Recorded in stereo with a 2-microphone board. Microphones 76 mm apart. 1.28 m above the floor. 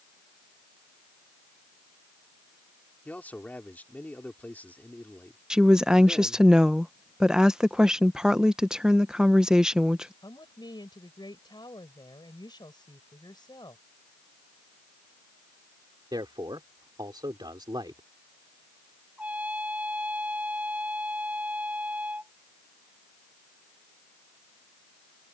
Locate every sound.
3.0 s a man speaking: 20° left (ahead or behind)
5.5 s a woman speaking: 10° right (ahead or behind)
10.2 s a woman speaking: 70° left (ahead or behind)
16.1 s a man speaking: 70° right (ahead or behind)
19.2 s a trumpet: 20° right (ahead or behind)